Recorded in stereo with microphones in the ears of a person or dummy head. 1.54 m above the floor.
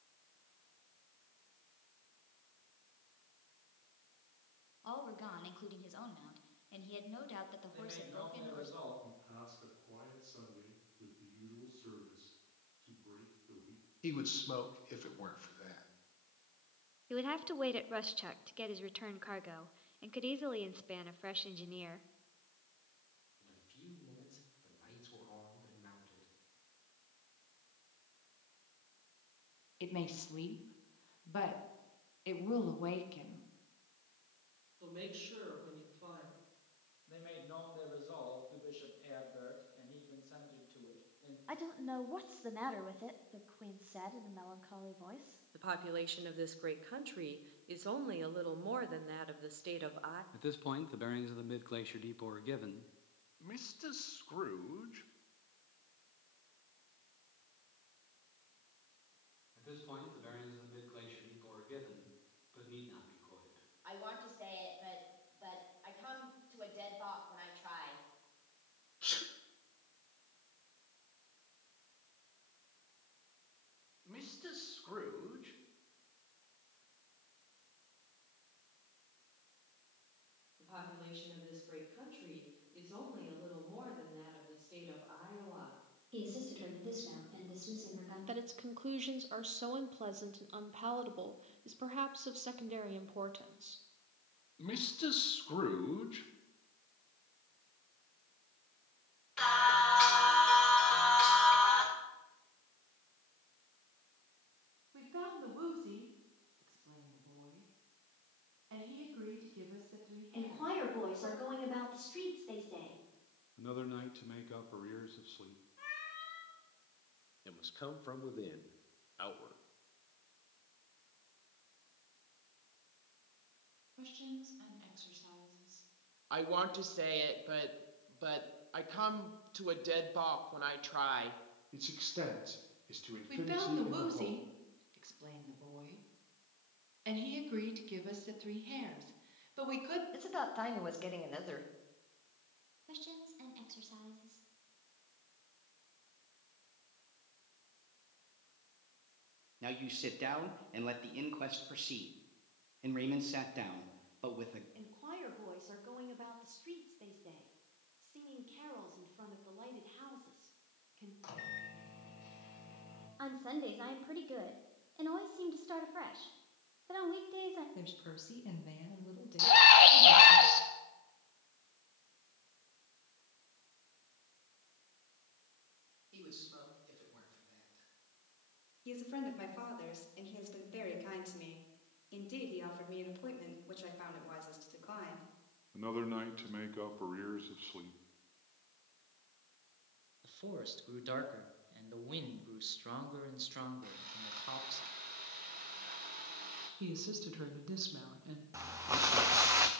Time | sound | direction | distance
4.8 | a woman speaking | 70° left (ahead or behind) | 1.7 m
7.7 | a man speaking | 80° right | 6 m
9.0 | a man speaking | 50° right (ahead or behind) | 4 m
14.0 | a man speaking | 40° left (ahead or behind) | 1.2 m
17.1 | a woman speaking | 5° right (ahead or behind) | 0.6 m
23.4 | a man speaking | 45° left (ahead or behind) | 4 m
29.8 | a woman speaking | 65° left (ahead or behind) | 1.5 m
34.8 | a woman speaking | 50° right (ahead or behind) | 4 m
37.1 | a man speaking | 80° left | 2.5 m
41.5 | a woman speaking | centre (ahead or behind) | 0.6 m
45.5 | a woman speaking | 50° right (ahead or behind) | 0.6 m
50.3 | a man speaking | 55° left (ahead or behind) | 0.6 m
53.4 | a man speaking | 45° left (ahead or behind) | 0.8 m
59.5 | a man speaking | 10° left (ahead or behind) | 6 m
63.8 | a woman speaking | 10° right (ahead or behind) | 4.5 m
69.0 | a sneeze | 5° left (ahead or behind) | 1.3 m
74.0 | a man speaking | centre (ahead or behind) | 2.5 m
80.6 | a woman speaking | 10° right (ahead or behind) | 4 m
86.1 | a woman speaking | 25° right (ahead or behind) | 3.5 m
88.3 | a woman speaking | 30° right (ahead or behind) | 0.7 m
94.6 | a man speaking | 30° left (ahead or behind) | 0.9 m
99.4 | singing | centre (ahead or behind) | 7 m
104.9 | a woman speaking | 60° right (ahead or behind) | 1.5 m
110.3 | a woman speaking | 5° left (ahead or behind) | 5 m
113.6 | a man speaking | 65° left (ahead or behind) | 0.9 m
115.8 | a cat meowing | 45° left (ahead or behind) | 2.5 m
117.5 | a man speaking | 20° left (ahead or behind) | 0.9 m
124.0 | a woman speaking | 65° right (ahead or behind) | 3 m
126.3 | a woman speaking | 65° right (ahead or behind) | 1.0 m
131.7 | a man speaking | 30° right (ahead or behind) | 1.4 m
133.3 | a woman speaking | 50° right (ahead or behind) | 1.9 m
140.1 | a woman speaking | 5° left (ahead or behind) | 1.8 m
142.9 | a woman speaking | 40° right (ahead or behind) | 2 m
149.6 | a man speaking | 35° right (ahead or behind) | 0.7 m
154.8 | a woman speaking | 35° right (ahead or behind) | 1.5 m
161.2 | a microwave | 55° left (ahead or behind) | 1.5 m
163.2 | a woman speaking | 15° right (ahead or behind) | 1.2 m
167.8 | a woman speaking | 60° left (ahead or behind) | 1.4 m
169.4 | a scream | 80° left | 2 m
176.1 | a man speaking | 85° right | 4 m
178.8 | a woman speaking | 60° left (ahead or behind) | 3.5 m
185.7 | a man speaking | 10° right (ahead or behind) | 1.0 m
190.2 | a man speaking | 60° right (ahead or behind) | 1.2 m
193.8 | sawing | 40° right (ahead or behind) | 1.0 m
196.8 | a woman speaking | 75° right (ahead or behind) | 1.6 m
198.5 | crumpling | 10° right (ahead or behind) | 0.6 m